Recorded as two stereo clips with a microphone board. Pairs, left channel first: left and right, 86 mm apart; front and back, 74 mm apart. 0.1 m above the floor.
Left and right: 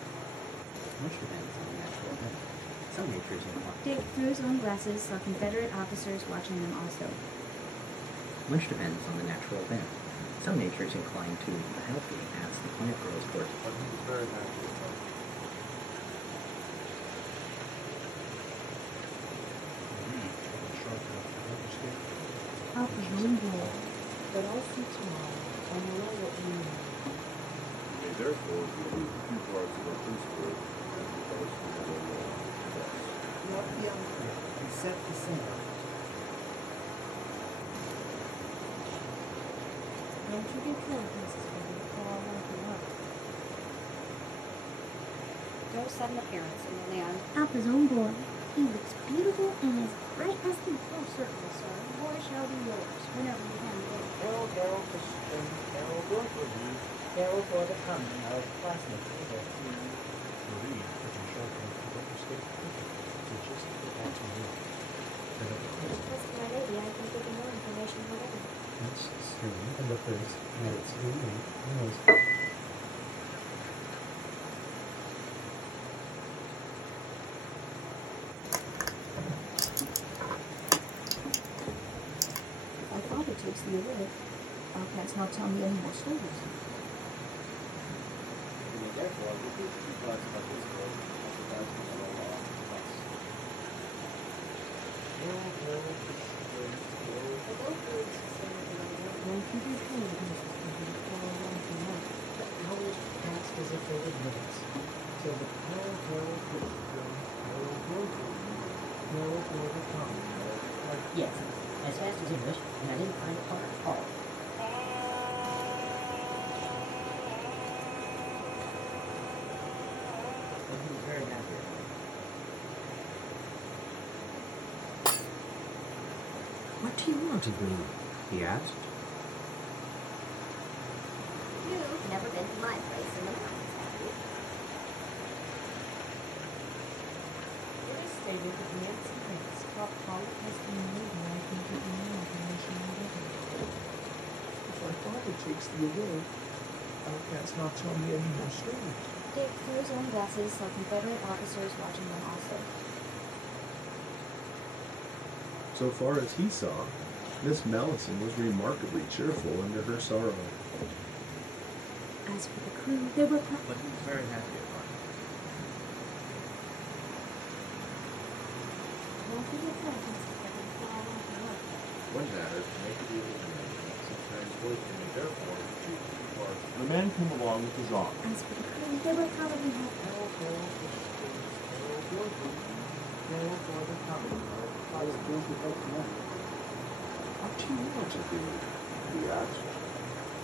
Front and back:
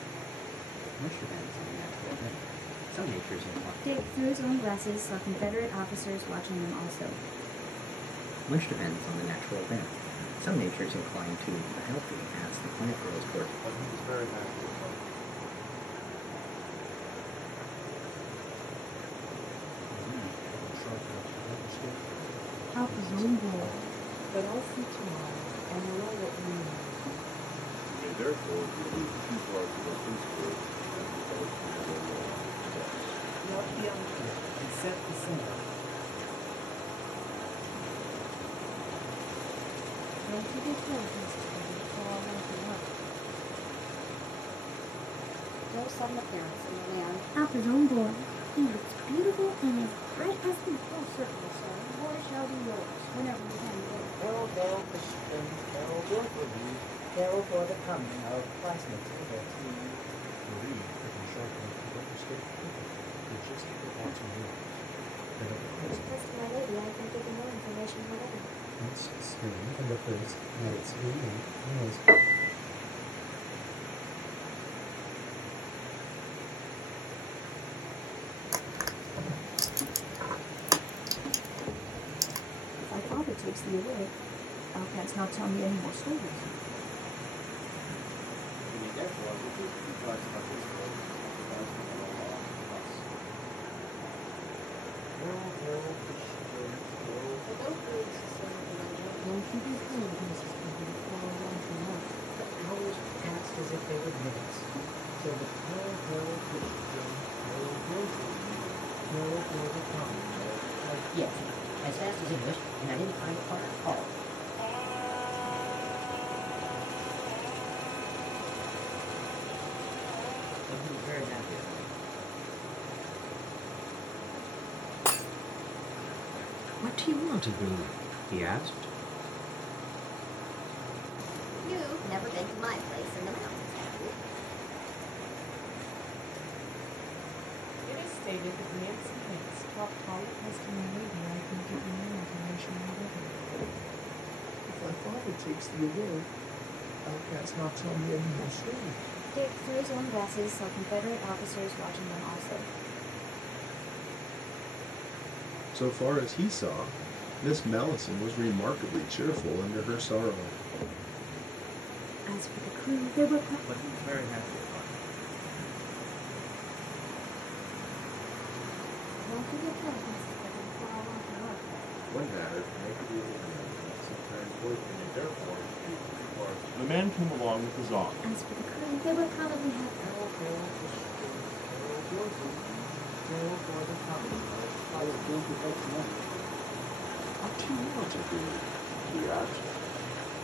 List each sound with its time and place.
1.0 s a man speaking: 40° right, 2 m; by 3.7 s 90° right, 1.2 m
3.8 s a woman speaking: 155° left, 1.1 m
8.5 s a man speaking: 35° left, 1.4 m
13.6 s a man speaking: 35° right, 4 m
19.9 s a man speaking: 10° left, 2.5 m
22.7 s a woman speaking: 70° left, 1.1 m
24.3 s a woman speaking: 70° right, 1.9 m
27.9 s a man speaking: 55° left, 1.2 m
33.4 s a man speaking: 50° right, 1.7 m
40.2 s a woman speaking: 35° right, 1.8 m
45.7 s a woman speaking: straight ahead, 2 m
47.4 s a woman speaking: 25° left, 1.1 m
50.9 s a woman speaking: 10° right, 1.1 m
54.2 s a man speaking: 25° left, 2 m
60.5 s a man speaking: 155° right, 1.2 m
66.1 s a woman speaking: 145° left, 1.3 m
68.8 s a man speaking: 155° left, 1.4 m
72.1 s a piano: 125° left, 0.5 m
78.5 s crushing: 140° right, 0.7 m
82.8 s a man speaking: 65° right, 4 m
88.7 s a man speaking: 45° right, 4 m
95.2 s a man speaking: 55° right, 3 m
97.5 s a woman speaking: 40° right, 4 m
99.2 s a woman speaking: 25° left, 1.6 m
102.4 s a man speaking: 90° left, 1.4 m
105.6 s a man speaking: 65° right, 2.5 m
111.1 s a man speaking: 70° right, 2.5 m
114.6 s singing: 30° right, 2.5 m
120.7 s a man speaking: 110° right, 1.8 m
125.0 s breaking glass: 55° left, 1.5 m
126.8 s a man speaking: 115° left, 1.3 m
131.6 s a woman speaking: 100° right, 1.4 m
137.9 s a woman speaking: 50° left, 2 m
140.4 s a woman speaking: 80° left, 1.6 m
144.7 s a man speaking: 150° left, 1.4 m
149.3 s a woman speaking: 60° right, 4 m
155.7 s a man speaking: 70° right, 1.1 m
162.3 s a woman speaking: 5° left, 1.6 m
163.7 s a man speaking: 155° right, 1.3 m
169.2 s a woman speaking: 35° right, 3.5 m
172.1 s a man speaking: 35° right, 1.7 m
174.9 s a man speaking: 35° right, 4 m
176.8 s a man speaking: 75° left, 1.6 m
178.2 s a woman speaking: 115° right, 1.9 m
180.0 s a man speaking: 45° left, 2 m
184.9 s a man speaking: 45° left, 1.8 m
187.4 s a man speaking: 45° right, 4 m